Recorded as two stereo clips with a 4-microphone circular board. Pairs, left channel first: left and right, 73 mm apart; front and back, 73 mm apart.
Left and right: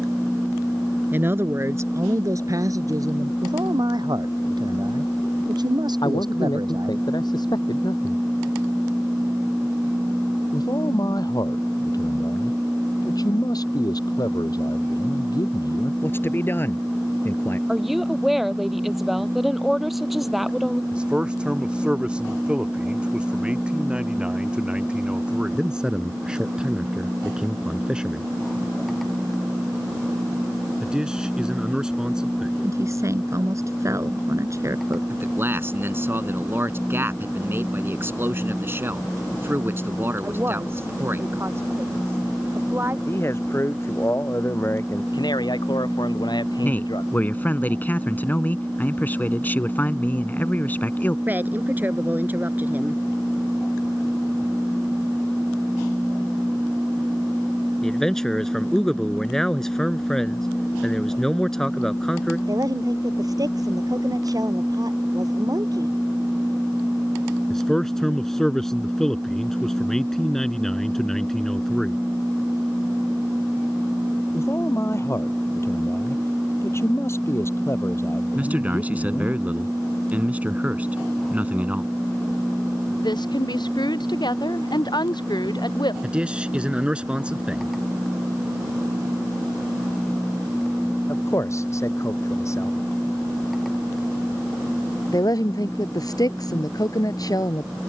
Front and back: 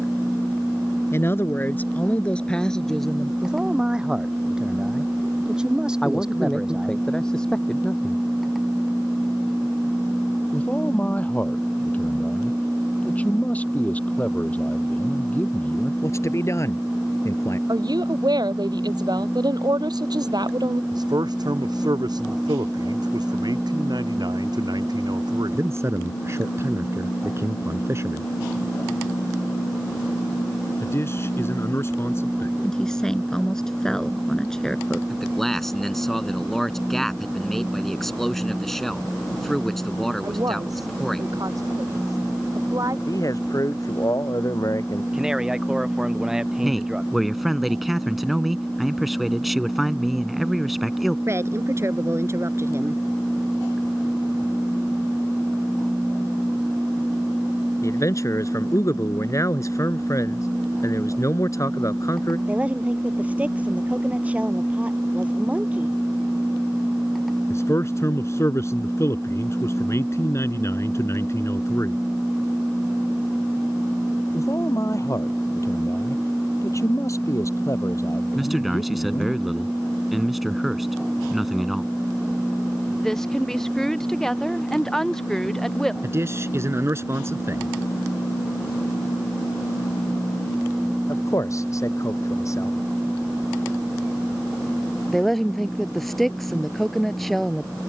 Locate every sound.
1.1 s a woman speaking: 40° right; by 3.3 s 90° right
3.4 s a man speaking: 100° right
6.0 s a man speaking: 80° left
10.5 s a man speaking: 70° left
16.0 s a man speaking: 35° left
17.7 s a woman speaking: straight behind
20.9 s a man speaking: 165° right
25.5 s a man speaking: 165° right
30.8 s a man speaking: 15° right
32.6 s a woman speaking: 80° right
35.1 s a man speaking: 85° right
40.2 s a woman speaking: 145° right
43.1 s a man speaking: 35° left
45.1 s a man speaking: 100° left
46.6 s a man speaking: 95° left
51.3 s a woman speaking: 145° right
57.8 s a man speaking: 10° left
62.5 s a woman speaking: 110° right
67.5 s a man speaking: 10° left
74.3 s a man speaking: 40° left
78.3 s a man speaking: 95° right
83.0 s a woman speaking: 85° left
86.0 s a man speaking: 160° right
91.1 s a man speaking: 45° left
95.1 s a woman speaking: 85° left